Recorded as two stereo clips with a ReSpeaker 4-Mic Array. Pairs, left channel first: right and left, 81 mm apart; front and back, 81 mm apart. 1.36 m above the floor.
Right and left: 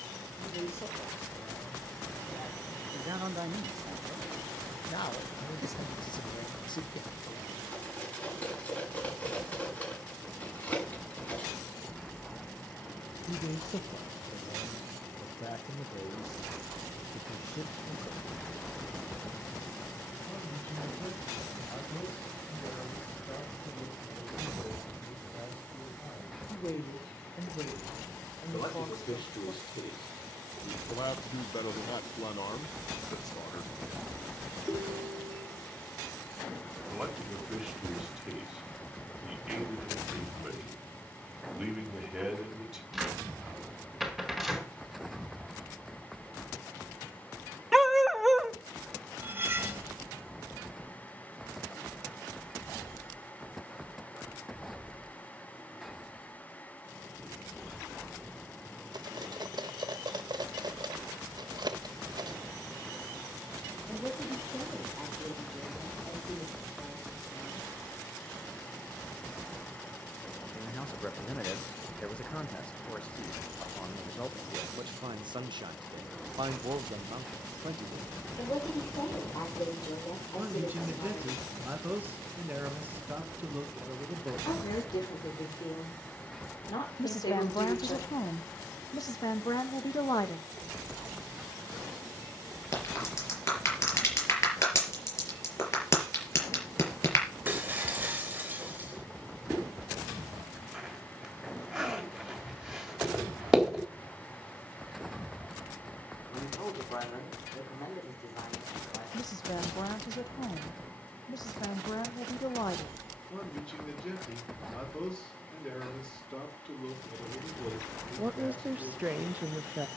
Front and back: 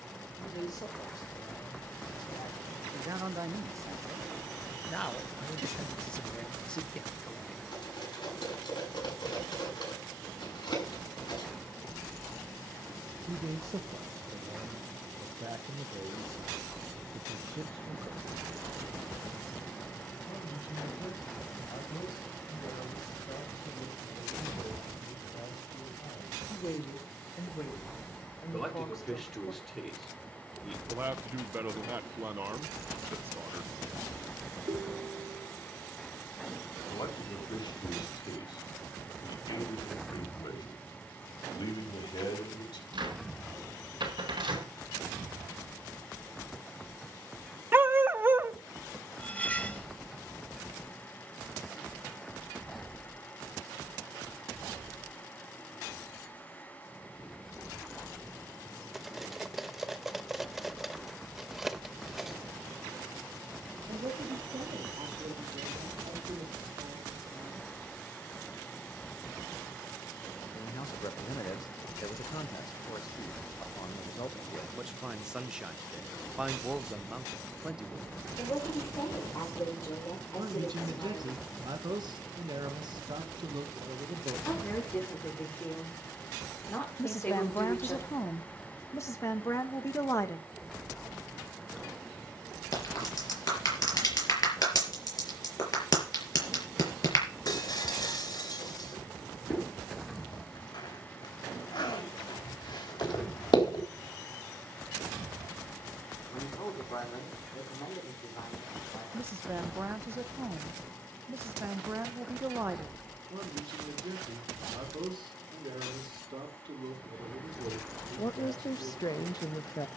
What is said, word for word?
They supposed to. Down on thy knees, Santa. Now, I will just have to sit there and sit there. Two days so far, the wind was back in the bays, with the ships and boats. He waited and waited, and the lightning was finished to his pity. We'll have to do better than that, Glenarm, said Stoddard. The lightning was finished to his pity. He ate his empty plate, leaving the head and the teeth. Representative, there was a contest for experience upon the result of which fine sunshine today, fine wolves on the mountain, plenty of. And what did he say after the journey? As soon as he desert, Athos and Aramis stopped to look over the boat. How very different they've been feeling. Not Missus Van Brandt is at home. Missus Van Brandt will be delighted. Missus Van Brandt is at home. Missus Van Brandt will be delighted. On reaching the jetty, Athos and Aramis stopped to look over the boat. What is there strange in the fact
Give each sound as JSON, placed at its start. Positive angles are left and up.
{"t": 0.4, "sound": "a man speaking", "azimuth_deg": -40, "distance_m": 6.5}
{"t": 2.9, "sound": "a man speaking", "azimuth_deg": 135, "distance_m": 0.6}
{"t": 4.9, "sound": "a man speaking", "azimuth_deg": -80, "distance_m": 1.1}
{"t": 7.7, "sound": "cutlery clinking", "azimuth_deg": -20, "distance_m": 6.5}
{"t": 13.3, "sound": "a man speaking", "azimuth_deg": -135, "distance_m": 1.1}
{"t": 20.3, "sound": "a man speaking", "azimuth_deg": -20, "distance_m": 7.0}
{"t": 26.5, "sound": "a woman speaking", "azimuth_deg": -45, "distance_m": 2.0}
{"t": 28.5, "sound": "a man speaking", "azimuth_deg": -90, "distance_m": 3.5}
{"t": 30.9, "sound": "a man speaking", "azimuth_deg": -120, "distance_m": 0.6}
{"t": 34.7, "sound": "a ringtone", "azimuth_deg": 180, "distance_m": 2.0}
{"t": 36.9, "sound": "a man speaking", "azimuth_deg": 10, "distance_m": 4.0}
{"t": 42.9, "sound": "a cupboard door", "azimuth_deg": 180, "distance_m": 4.5}
{"t": 47.7, "sound": "a dog barking", "azimuth_deg": 175, "distance_m": 0.9}
{"t": 49.2, "sound": "cutlery clinking", "azimuth_deg": 60, "distance_m": 0.7}
{"t": 58.9, "sound": "cutlery clinking", "azimuth_deg": 95, "distance_m": 0.9}
{"t": 63.9, "sound": "a woman speaking", "azimuth_deg": -175, "distance_m": 3.0}
{"t": 70.5, "sound": "a man speaking", "azimuth_deg": -15, "distance_m": 0.7}
{"t": 74.8, "sound": "a man speaking", "azimuth_deg": 100, "distance_m": 0.7}
{"t": 78.4, "sound": "a woman speaking", "azimuth_deg": -50, "distance_m": 5.0}
{"t": 80.4, "sound": "a man speaking", "azimuth_deg": 155, "distance_m": 1.8}
{"t": 84.5, "sound": "a woman speaking", "azimuth_deg": -65, "distance_m": 5.0}
{"t": 87.0, "sound": "a woman speaking", "azimuth_deg": -55, "distance_m": 1.7}
{"t": 92.7, "sound": "a crack", "azimuth_deg": -40, "distance_m": 5.5}
{"t": 97.5, "sound": "breaking glass", "azimuth_deg": 25, "distance_m": 3.0}
{"t": 99.5, "sound": "a zipper", "azimuth_deg": 10, "distance_m": 3.5}
{"t": 106.3, "sound": "a man speaking", "azimuth_deg": -40, "distance_m": 8.0}
{"t": 109.1, "sound": "a woman speaking", "azimuth_deg": -120, "distance_m": 1.3}
{"t": 113.3, "sound": "a man speaking", "azimuth_deg": -165, "distance_m": 4.0}
{"t": 118.2, "sound": "a woman speaking", "azimuth_deg": 25, "distance_m": 0.5}